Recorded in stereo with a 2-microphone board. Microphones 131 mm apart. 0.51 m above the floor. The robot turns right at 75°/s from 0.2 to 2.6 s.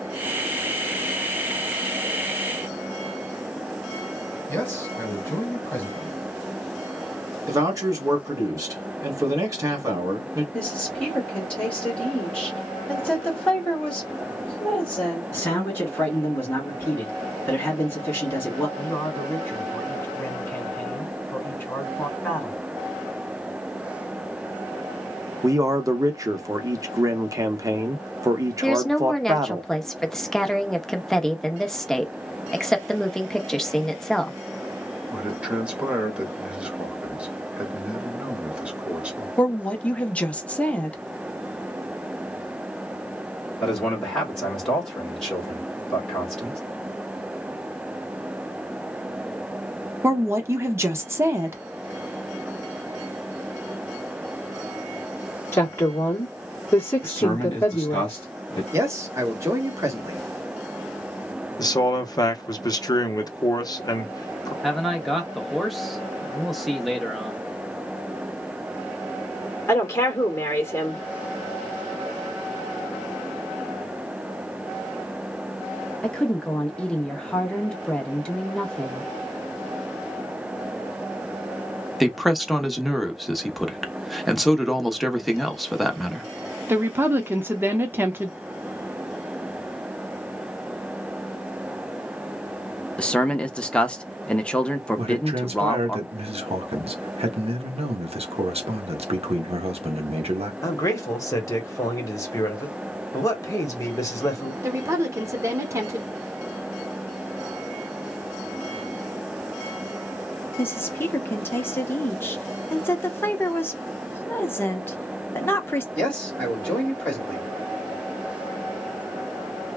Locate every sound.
4.5 s a man speaking: 15° left (ahead or behind), 2.5 m
7.5 s a man speaking: 25° right (ahead or behind), 1.9 m
10.5 s a woman speaking: 10° left (ahead or behind), 1.8 m
15.3 s a man speaking: 20° left (ahead or behind), 2 m
18.8 s a man speaking: 15° left (ahead or behind), 2.5 m
25.4 s a man speaking: 25° right (ahead or behind), 0.8 m
28.6 s a woman speaking: 5° left (ahead or behind), 0.8 m
35.1 s a man speaking: 10° right (ahead or behind), 1.5 m
39.4 s a woman speaking: 10° left (ahead or behind), 0.8 m
43.6 s a man speaking: 5° left (ahead or behind), 1.8 m
50.0 s a woman speaking: 20° right (ahead or behind), 0.9 m
55.5 s a woman speaking: 20° left (ahead or behind), 1.2 m
57.0 s a man speaking: 30° left (ahead or behind), 1.5 m
58.7 s a man speaking: 25° right (ahead or behind), 1.4 m
61.6 s a man speaking: 30° left (ahead or behind), 0.7 m
64.6 s a man speaking: centre (ahead or behind), 0.7 m
69.7 s a woman speaking: 20° left (ahead or behind), 1.4 m
76.0 s a woman speaking: 5° left (ahead or behind), 0.7 m
82.0 s a woman speaking: centre (ahead or behind), 0.8 m
86.7 s a woman speaking: 15° right (ahead or behind), 0.7 m
93.0 s a man speaking: 10° left (ahead or behind), 0.6 m
95.0 s a man speaking: 50° right (ahead or behind), 1.1 m
100.6 s a man speaking: 25° left (ahead or behind), 1.5 m
104.6 s a woman speaking: 20° right (ahead or behind), 1.2 m
110.6 s a woman speaking: 15° left (ahead or behind), 0.8 m
116.0 s a man speaking: 10° left (ahead or behind), 2 m